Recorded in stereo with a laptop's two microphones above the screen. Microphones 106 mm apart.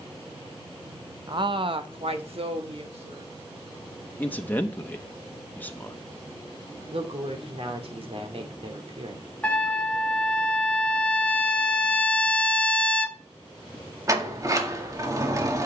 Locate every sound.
1.3 s a woman speaking: 45° right (ahead or behind), 0.7 m; by 3.3 s 70° right (ahead or behind), 2 m
4.2 s a man speaking: 15° left (ahead or behind), 1.1 m
6.9 s a woman speaking: 65° right (ahead or behind), 2.5 m
9.4 s a trumpet: 10° left (ahead or behind), 1.3 m
14.1 s a sliding door: 30° right (ahead or behind), 1.7 m